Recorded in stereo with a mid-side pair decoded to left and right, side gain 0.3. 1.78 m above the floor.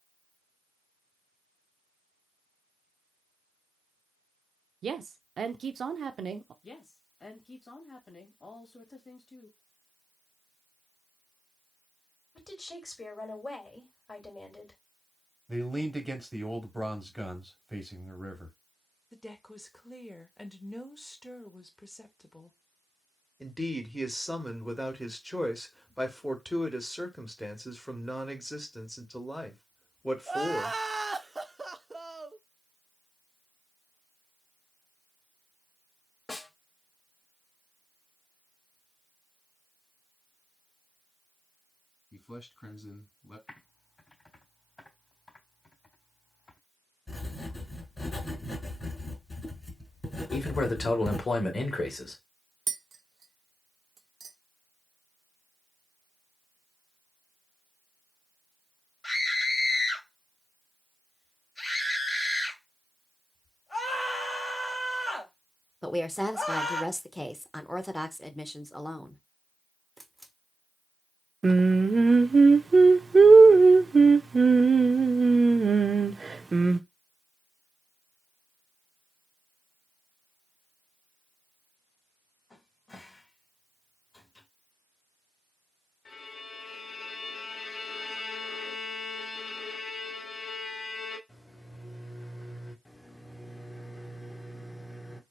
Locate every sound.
4.8 s a woman speaking: 65° right, 0.6 m
6.6 s a woman speaking: 45° left, 2.5 m
12.3 s a woman speaking: 30° left, 3 m
15.5 s a man speaking: straight ahead, 1.7 m
19.1 s a woman speaking: 10° left, 1.3 m
23.4 s a man speaking: 5° left, 1.5 m
30.3 s crying: 30° right, 0.5 m
36.3 s a snare drum: 35° left, 3 m
42.1 s a man speaking: 30° left, 3 m
43.5 s typing on a keyboard: 35° left, 3 m
47.1 s writing: 30° left, 3.5 m
50.3 s a man speaking: 55° left, 1.9 m
52.7 s tapping: 65° right, 0.6 m
59.0 s a scream: 35° left, 3 m
65.8 s a woman speaking: 5° left, 0.9 m
70.0 s a camera shutter: 5° right, 1.4 m
71.4 s singing: 40° right, 0.6 m
82.5 s a cupboard door: 40° left, 2 m
86.0 s a violin: 70° left, 0.8 m
91.3 s a microwave: 20° left, 1.7 m
92.8 s a microwave: 20° left, 1.1 m